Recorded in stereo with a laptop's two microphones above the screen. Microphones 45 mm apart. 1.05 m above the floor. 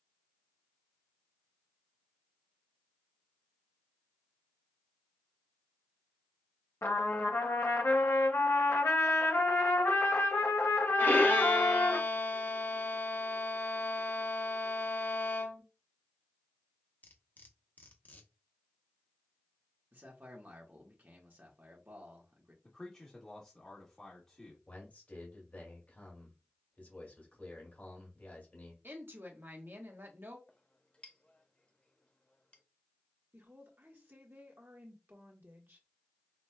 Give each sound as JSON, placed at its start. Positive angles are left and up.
{"t": 6.8, "sound": "a trumpet", "side_deg": 85, "distance_m": 1.0}
{"t": 11.0, "sound": "a violin", "side_deg": 60, "distance_m": 0.9}
{"t": 17.0, "sound": "cutlery clinking", "side_deg": 45, "distance_m": 1.0}
{"t": 19.9, "sound": "a man speaking", "side_deg": -50, "distance_m": 1.1}
{"t": 22.6, "sound": "a man speaking", "side_deg": 25, "distance_m": 1.4}
{"t": 24.7, "sound": "a man speaking", "side_deg": 35, "distance_m": 2.0}
{"t": 28.8, "sound": "a woman speaking", "side_deg": -60, "distance_m": 1.3}
{"t": 30.5, "sound": "a clink", "side_deg": 25, "distance_m": 0.5}
{"t": 33.3, "sound": "a woman speaking", "side_deg": -60, "distance_m": 1.3}